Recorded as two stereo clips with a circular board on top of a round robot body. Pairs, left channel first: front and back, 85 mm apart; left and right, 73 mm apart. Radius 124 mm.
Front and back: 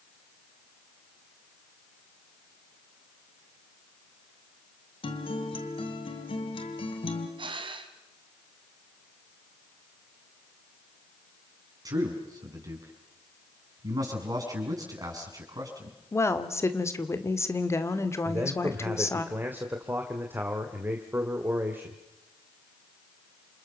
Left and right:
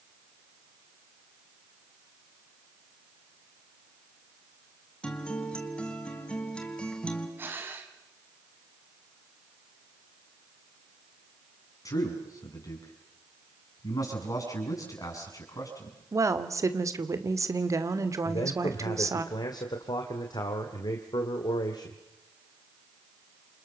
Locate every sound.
5.0 s a guitar: 15° left, 3 m
7.4 s breathing: 155° right, 1.9 m
11.8 s a man speaking: 135° left, 6.5 m
16.1 s a woman speaking: 55° right, 2 m
18.2 s a man speaking: 115° left, 2 m